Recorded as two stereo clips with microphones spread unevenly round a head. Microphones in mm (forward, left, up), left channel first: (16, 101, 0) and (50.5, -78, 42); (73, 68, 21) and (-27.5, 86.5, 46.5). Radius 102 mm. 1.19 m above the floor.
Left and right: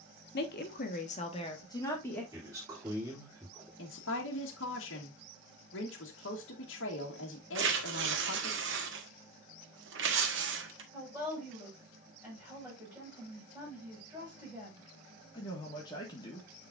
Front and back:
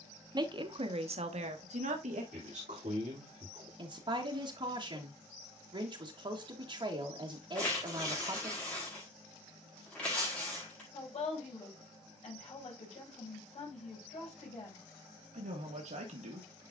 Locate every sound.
0.3 s a woman speaking: 115° left, 1.4 m; by 2.2 s straight behind, 1.8 m
2.3 s a man speaking: 155° right, 3 m
3.8 s a woman speaking: 130° left, 1.3 m
7.5 s tearing paper: 100° right, 1.2 m
10.9 s a woman speaking: 5° left, 5.5 m
15.3 s a man speaking: 165° left, 1.6 m